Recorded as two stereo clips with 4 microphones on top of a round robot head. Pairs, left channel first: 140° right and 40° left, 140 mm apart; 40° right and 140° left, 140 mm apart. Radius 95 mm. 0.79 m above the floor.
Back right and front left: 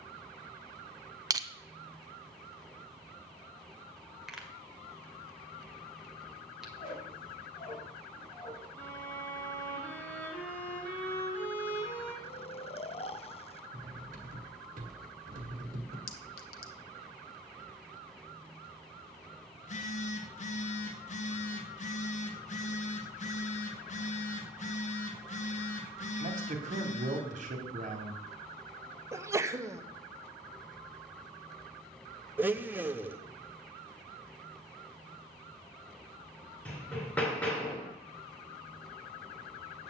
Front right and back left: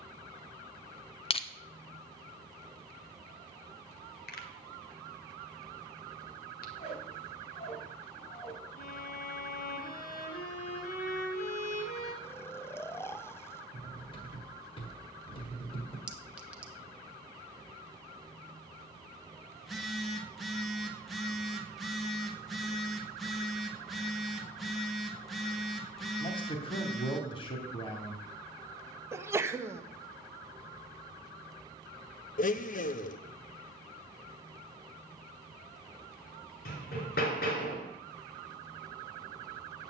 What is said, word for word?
What's the current will of the ship Brown?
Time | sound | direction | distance
1.3 | crushing | 15° right | 0.9 m
4.3 | a pop | 45° right | 1.6 m
6.8 | a squeak | 85° right | 4 m
8.8 | a violin | 60° right | 2.5 m
12.2 | snoring | 110° right | 0.8 m
13.7 | cutlery clinking | 15° left | 1.8 m
16.1 | a clink | 135° right | 1.3 m
19.6 | a phone buzzing | 130° right | 1.8 m
26.2 | a man speaking | 10° left | 2 m
29.1 | a sneeze | 90° left | 1.1 m
32.4 | a blender | 35° right | 0.8 m
36.6 | hammering | 60° right | 2.5 m